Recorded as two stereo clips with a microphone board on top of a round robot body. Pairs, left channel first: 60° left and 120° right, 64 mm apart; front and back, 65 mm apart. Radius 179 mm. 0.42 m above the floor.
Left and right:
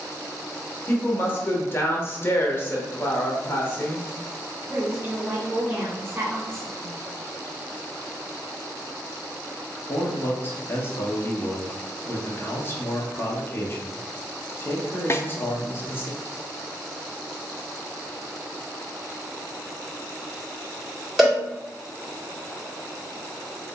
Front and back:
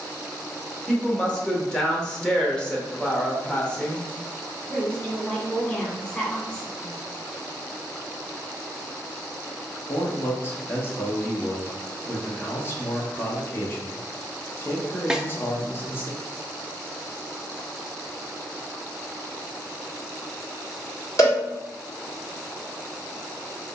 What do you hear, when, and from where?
0.9 s a woman speaking: 70° left, 1.2 m
4.7 s a woman speaking: 65° right, 1.9 m
9.9 s a man speaking: 30° left, 1.1 m
15.1 s a snare drum: 105° left, 0.5 m
21.2 s a cowbell: 35° right, 1.7 m